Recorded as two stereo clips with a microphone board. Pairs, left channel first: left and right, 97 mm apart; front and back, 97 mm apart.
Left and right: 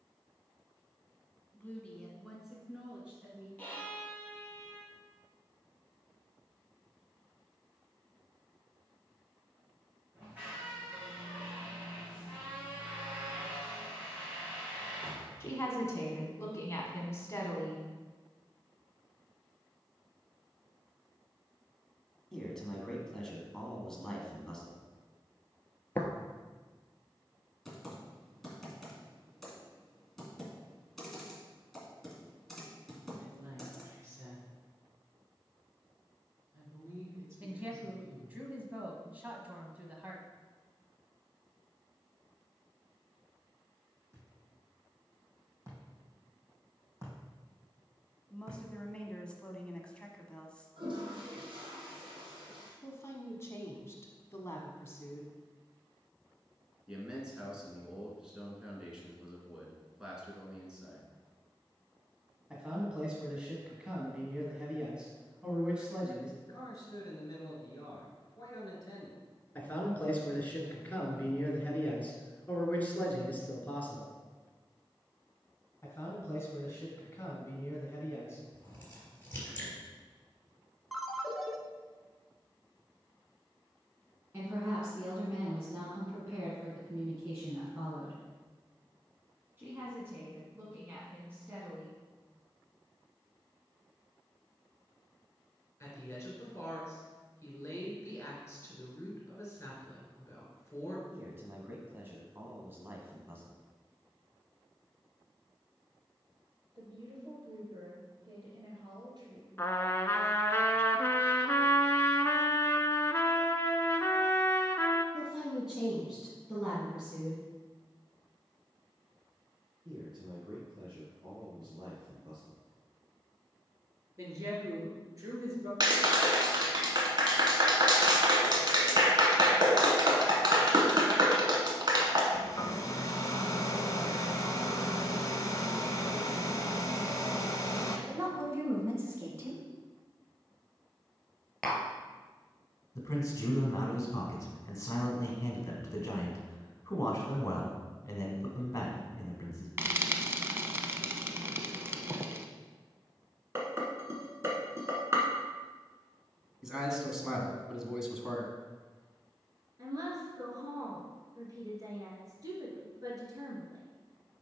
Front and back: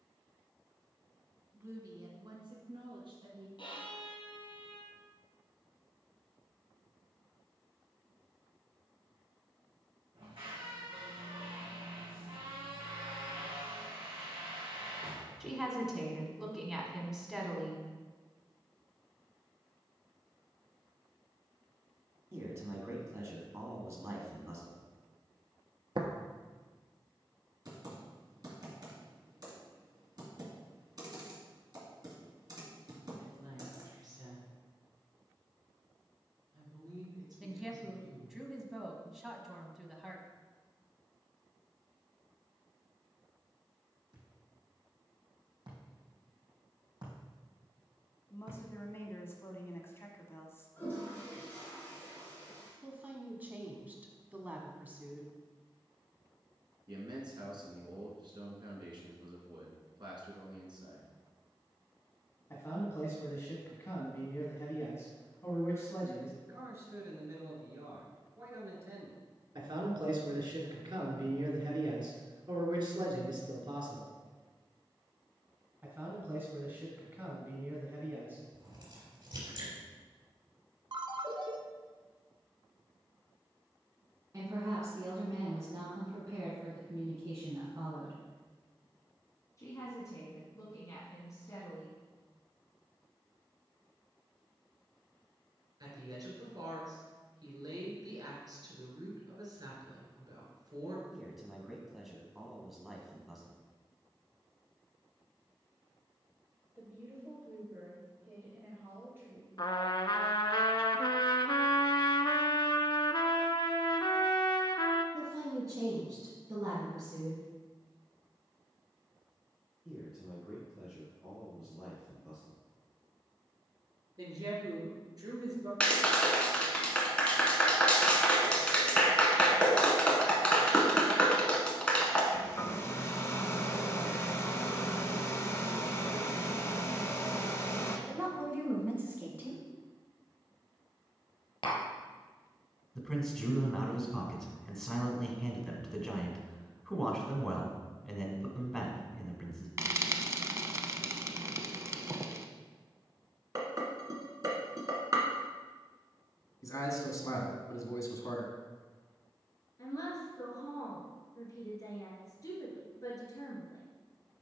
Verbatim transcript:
Rudy at once acknowledged that he She hesitated, looking at him steadily. Here, to my great pleasure, all was life and bustle. At length, I said, I believe it's Then Jehu drew his bow and shot Joram through the heart. Most of the remainder is floating in exchequer bills. We'll find you changed, the latter pursued. The immense house on the old stone foundations was of wood, plastered on the inside. I found a place where the ship could come and be near the heavy ice, over which sledging is... The car stood in the middle of the yard, quite unattended. I found a place where the ship could come and be near the heavy ice, over which sledging is still possible. I found a place where the ship could come and be near the heavy ice. And perhaps the elder man was not unprepared for the communication that followed. She hesitated, looking at him steadily. At the edge of the forest, he laid the axe to the root of a sapling about four... Here, to my great pleasure, all was life and bustle. The beautiful bluebird hid in a hollow tree. You'll find you changed, the latter pursued. Here, to my great pleasure, all was life and bustle. Then Jehu drew his bow. Have not one of your movements escaped him? The prince drew them out of his pocket and silently handed them to the giant, who washed them well and then put them back in the prince's pocket. His eyes still smiled, but his voice was harder. I must go home, repeated Diana, stupidly but determinedly.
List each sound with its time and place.
1.5 s a woman speaking: 135° left, 1.3 m; by 3.5 s 165° right, 3.5 m
3.6 s a violin: 15° left, 1.6 m
10.2 s a squeak: 165° right, 3 m
15.4 s a woman speaking: 100° left, 1.3 m
22.3 s a man speaking: 170° left, 1.8 m
25.9 s tapping: 160° left, 1.1 m
27.6 s typing on a keyboard: 175° left, 2 m
33.2 s a woman speaking: 145° right, 3 m
37.4 s a woman speaking: 105° right, 1.1 m
44.1 s a thud: 150° right, 3.5 m
48.3 s a woman speaking: 25° left, 1.1 m
50.8 s a toilet flushing: 65° right, 2.5 m
52.8 s a woman speaking: 125° left, 1.2 m
56.9 s a man speaking: 170° right, 2.5 m
62.5 s a man speaking: 20° right, 1.3 m
66.4 s a man speaking: 140° left, 2 m
69.5 s a man speaking: 160° left, 2 m
75.8 s a man speaking: 130° left, 1.9 m
78.5 s a crack: 160° left, 3.5 m
80.9 s a ringtone: 175° right, 0.8 m
84.3 s a woman speaking: 145° right, 2.5 m
89.6 s a woman speaking: 35° right, 1.8 m
95.8 s a woman speaking: 150° left, 3.5 m
101.1 s a man speaking: 95° right, 1.0 m
106.8 s a woman speaking: 120° right, 3 m
109.6 s a trumpet: 30° left, 0.6 m
115.1 s a woman speaking: 170° right, 1.9 m
119.8 s a man speaking: 90° right, 2 m
124.2 s a woman speaking: 140° right, 3 m
125.8 s a clap: 75° right, 1.2 m
132.3 s a hair dryer: 50° left, 1.1 m
138.1 s a woman speaking: 125° right, 1.8 m
141.6 s tapping: 5° left, 1.8 m
142.9 s a man speaking: 85° left, 1.3 m
149.8 s frying: 140° right, 0.6 m
153.6 s dishes clattering: 145° right, 1.7 m
156.6 s a man speaking: 10° right, 1.5 m
159.8 s a woman speaking: 45° right, 3 m